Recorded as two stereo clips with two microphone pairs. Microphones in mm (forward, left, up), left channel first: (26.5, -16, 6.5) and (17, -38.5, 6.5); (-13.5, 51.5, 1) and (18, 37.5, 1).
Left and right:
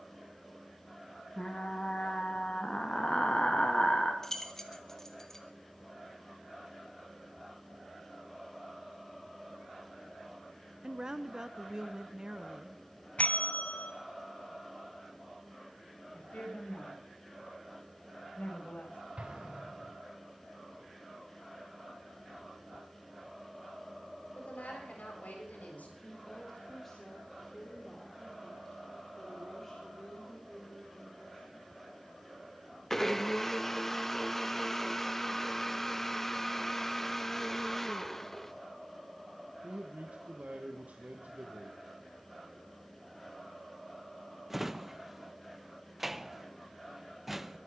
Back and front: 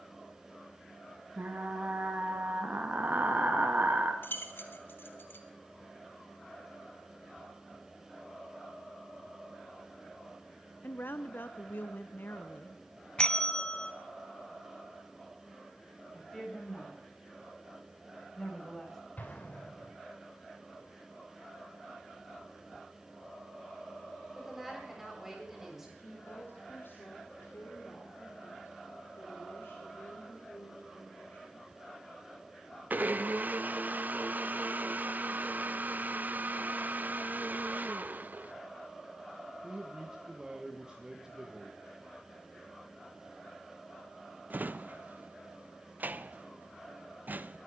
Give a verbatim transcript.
And round about the wheel went merrily. There's a knot. Nevertheless. If the matter had not waited an instant, old Crusoe scooted up and up the little shivering completely imperfect. He had reached the ladder which led to the boat.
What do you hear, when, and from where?
1.4 s frying: 20° left, 3 m
4.2 s keys jangling: 140° left, 1.7 m
10.8 s a woman speaking: 175° right, 0.8 m
13.2 s a bell: 90° left, 1.2 m
16.1 s a woman speaking: 80° left, 6 m
19.2 s an explosion: 160° right, 3.5 m
24.4 s a woman speaking: 60° left, 7 m
26.0 s a woman speaking: 145° left, 4.5 m
32.9 s a blender: 15° right, 0.8 m
39.6 s a man speaking: 95° right, 1.5 m
44.5 s a drawer: 40° right, 0.7 m